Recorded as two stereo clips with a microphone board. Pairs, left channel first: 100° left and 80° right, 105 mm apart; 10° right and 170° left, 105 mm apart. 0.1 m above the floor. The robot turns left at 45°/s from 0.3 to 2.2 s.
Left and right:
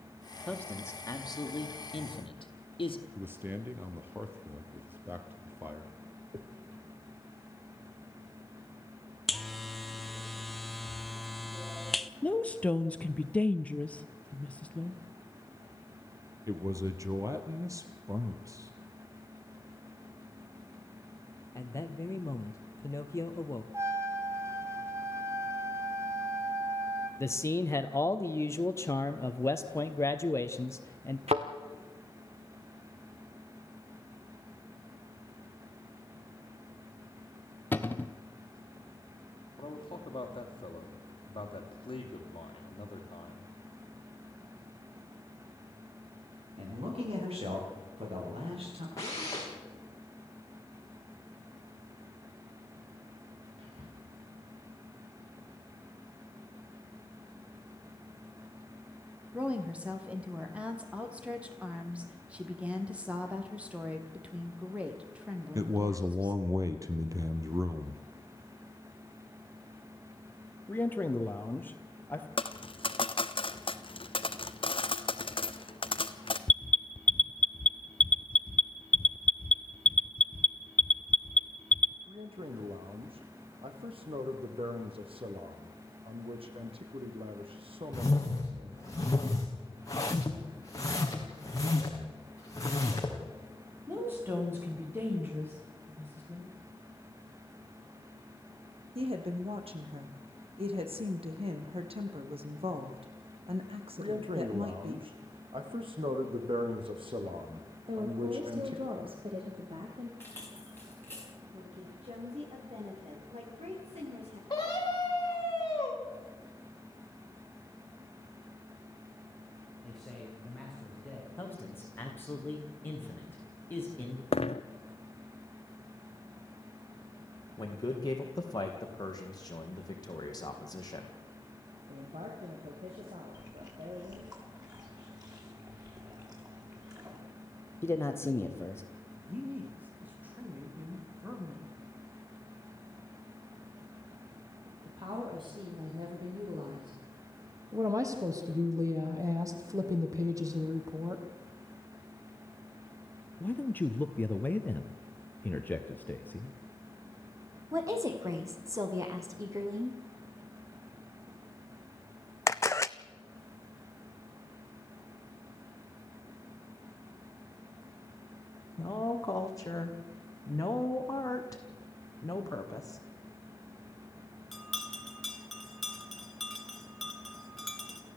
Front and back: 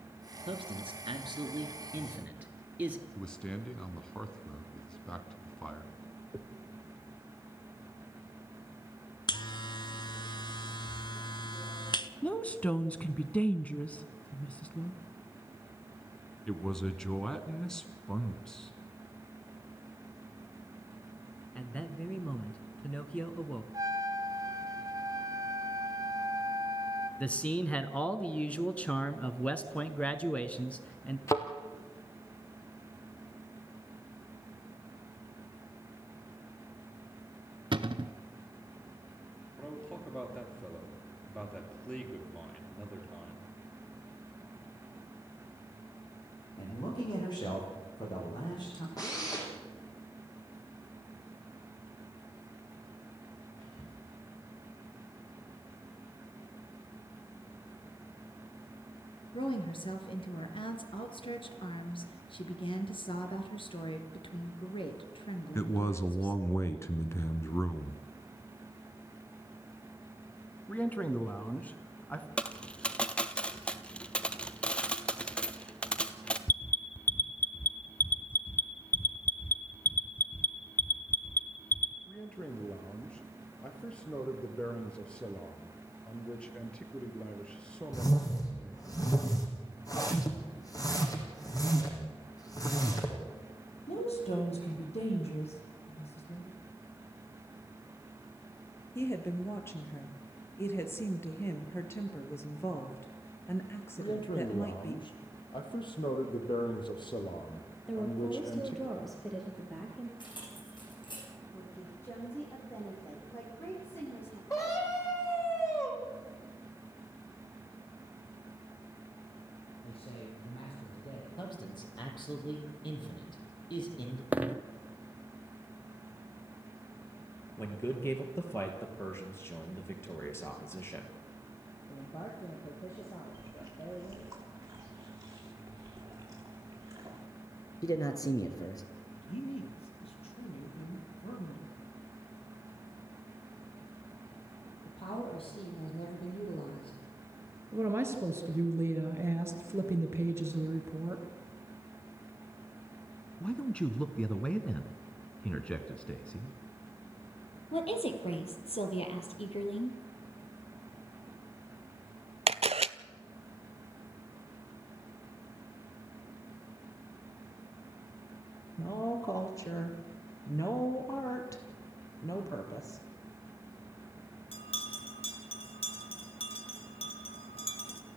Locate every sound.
0.5 s a man speaking: 175° left, 2 m; by 3.0 s 95° left, 2 m
3.1 s a man speaking: 80° right, 1.5 m
6.3 s a dropped coin: 105° right, 2 m
9.3 s a buzzer: 10° left, 0.8 m
12.2 s a woman speaking: 45° left, 1.1 m
16.5 s a man speaking: 90° right, 1.8 m
21.6 s a man speaking: 60° left, 1.4 m
23.7 s a trumpet: 140° right, 1.4 m
27.2 s a man speaking: 60° left, 1.3 m
31.3 s a thud: 70° right, 2 m
37.7 s a cupboard door: 165° left, 1.1 m
39.6 s a man speaking: 70° left, 3.5 m
46.6 s a man speaking: 55° right, 9.5 m
49.0 s a drill: 40° left, 7 m
53.6 s whispering: 60° right, 9.5 m
59.3 s a woman speaking: 5° right, 3 m
65.5 s a man speaking: 55° right, 1.7 m
70.7 s a man speaking: 50° left, 1.8 m
72.4 s a dropped coin: 70° left, 1.1 m
76.5 s an alarm: 40° left, 0.8 m
82.1 s a man speaking: 90° right, 3 m
87.9 s a whoosh: 45° left, 3.5 m
93.9 s a woman speaking: 10° right, 6.5 m
99.0 s a woman speaking: 75° right, 3 m
104.0 s a man speaking: 50° right, 3.5 m
107.9 s a woman speaking: 100° right, 3.5 m
110.2 s keys jangling: 30° left, 7 m
111.5 s a woman speaking: 80° right, 8.5 m
114.5 s a scream: 50° left, 8 m
119.8 s a man speaking: 15° left, 6 m
121.4 s a man speaking: 30° left, 6.5 m
124.3 s a dropped coin: 95° left, 0.9 m
127.6 s a man speaking: 55° left, 4 m
131.9 s a man speaking: 70° right, 3.5 m
133.3 s chewing: 135° right, 6.5 m
137.8 s a man speaking: 40° left, 2.5 m
139.2 s a man speaking: 5° right, 4.5 m
144.8 s a woman speaking: 40° right, 5.5 m
147.7 s a woman speaking: 130° right, 2.5 m
153.4 s a man speaking: 55° left, 1.3 m
157.7 s a woman speaking: 20° right, 3.5 m
162.5 s a camera shutter: 160° left, 0.6 m
168.8 s a woman speaking: 45° left, 3 m
174.5 s a bell: 10° left, 2 m